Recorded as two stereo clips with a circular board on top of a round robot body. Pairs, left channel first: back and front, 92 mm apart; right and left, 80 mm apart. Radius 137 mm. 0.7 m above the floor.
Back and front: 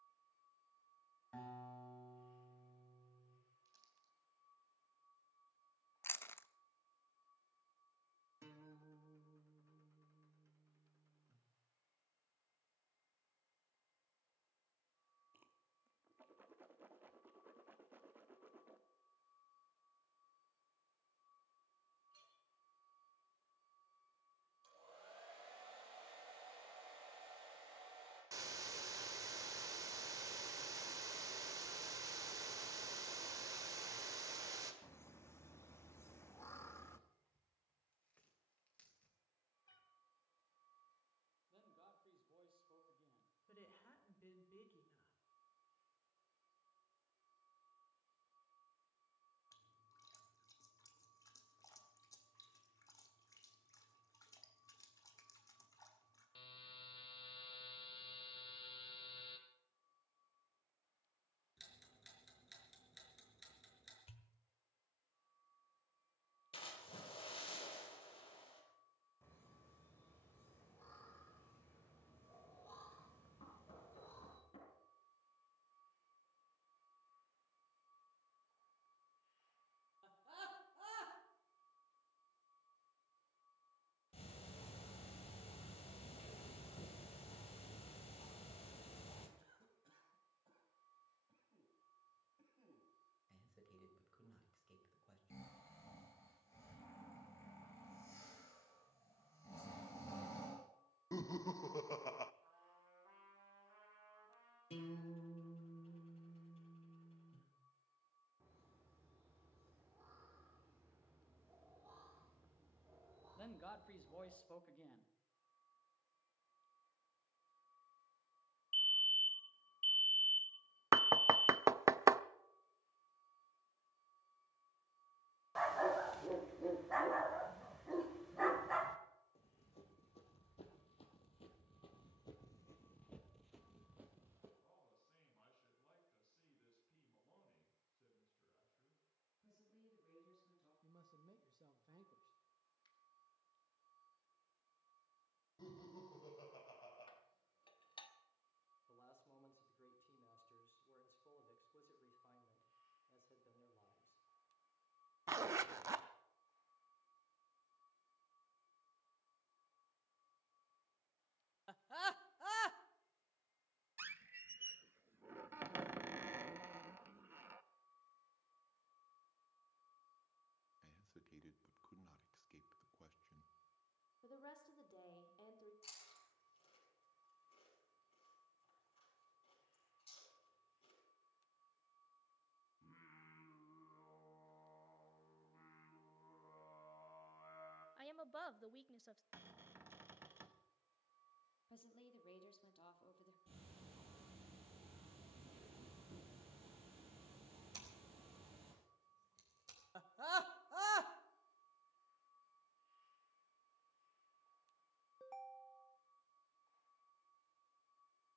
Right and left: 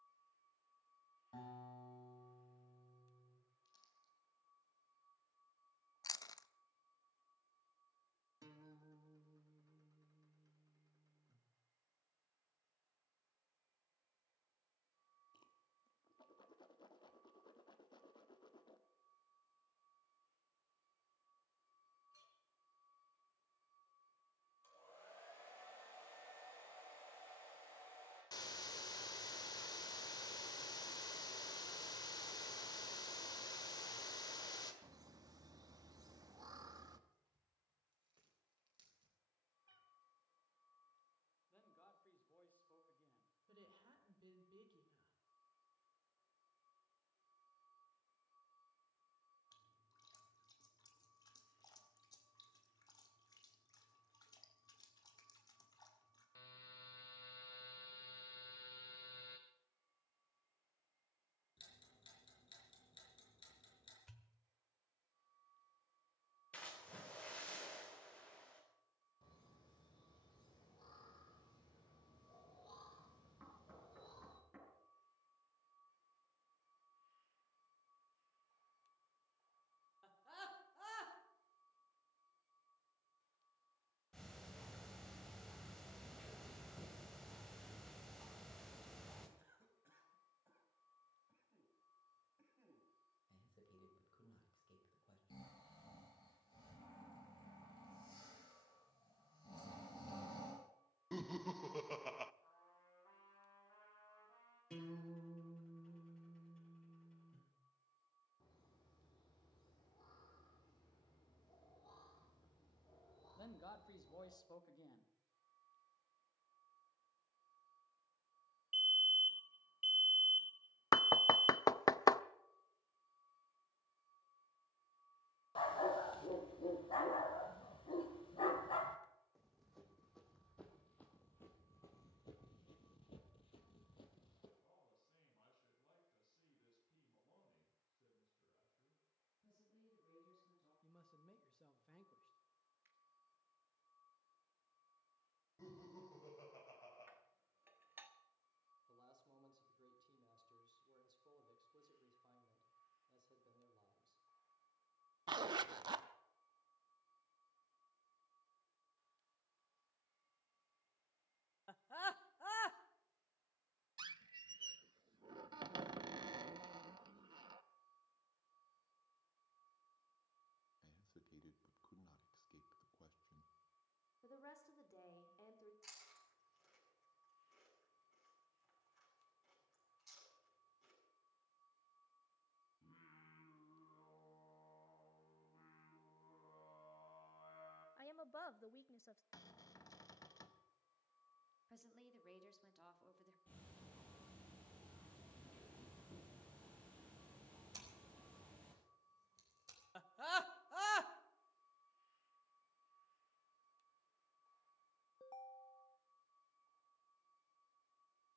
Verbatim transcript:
Then Godfrey's voice spoke again. But it hadn't been big enough. I hesitated but could not escape the question. Then Godfrey's voice spoke again. Presently, the graveyard's going to talk. You must admit yourself vanquished. The last moments of the great tea masters were as full of exquisite refinement as had been their lives. I hesitated but could not escape the question. For the rest of the day and through... I am above the weakness of... Presently, the raiders went off over the...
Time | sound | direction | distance
1.3 | a guitar | 100° right | 7 m
3.6 | crumpling | 55° right | 2.5 m
6.0 | chewing | 120° right | 0.6 m
8.4 | a guitar | 55° left | 2 m
15.3 | a whoosh | 70° right | 1.2 m
22.1 | a clink | 40° left | 5.5 m
24.6 | a hair dryer | 30° right | 8 m
28.3 | a hiss | 55° right | 2.0 m
34.8 | laughter | 120° left | 1.6 m
37.1 | tearing paper | 105° left | 4 m
39.7 | a cat meowing | 130° left | 1.6 m
41.5 | a man speaking | 20° right | 3 m
43.5 | a woman speaking | 110° left | 3 m
49.5 | a splash | 125° right | 2 m
56.4 | a buzzer | 145° right | 1.0 m
61.6 | ticking | 90° right | 5.5 m
64.1 | a pop | 175° right | 1.4 m
66.5 | a splash | 165° right | 4 m
69.2 | laughter | 115° right | 3.5 m
73.4 | knocking | 165° left | 6.5 m
80.0 | a scream | straight ahead | 3.5 m
84.1 | ticking | 175° right | 2.5 m
89.4 | a cough | 30° left | 5.5 m
93.3 | a man speaking | 85° right | 5 m
95.3 | snoring | 120° right | 5.5 m
101.1 | laughter | straight behind | 0.8 m
102.4 | a trumpet | 55° right | 9 m
104.7 | a guitar | 170° right | 7 m
108.4 | laughter | 65° right | 2.5 m
113.4 | a man speaking | 105° right | 1.8 m
118.7 | a fire alarm | 145° left | 1.4 m
120.9 | knocking | 55° right | 0.5 m
125.5 | a dog barking | 90° right | 1.4 m
129.3 | running footsteps | straight behind | 2.5 m
134.6 | a man speaking | 105° right | 9 m
139.4 | a woman speaking | 85° right | 8.5 m
140.8 | a man speaking | 10° right | 1.5 m
142.8 | a finger snap | 150° left | 2 m
145.6 | laughter | 140° right | 6 m
147.1 | dishes clattering | 150° left | 1.2 m
148.9 | a man speaking | 115° left | 3 m
155.3 | a zipper | 60° left | 0.5 m
161.7 | a scream | 100° right | 0.8 m
164.0 | a squeak | 65° left | 0.5 m
170.8 | a man speaking | 85° right | 1.1 m
174.2 | a woman speaking | 140° right | 2 m
175.8 | chewing | 175° left | 8 m
182.8 | singing | 120° right | 1.8 m
188.0 | a woman speaking | 90° right | 0.6 m
189.3 | a cupboard door | 60° right | 1.1 m
191.7 | a woman speaking | 175° left | 2.0 m
193.5 | ticking | 20° right | 4.5 m
197.7 | scissors | 50° left | 4.5 m
199.9 | a scream | straight ahead | 1.3 m
205.2 | a ringtone | 95° right | 0.6 m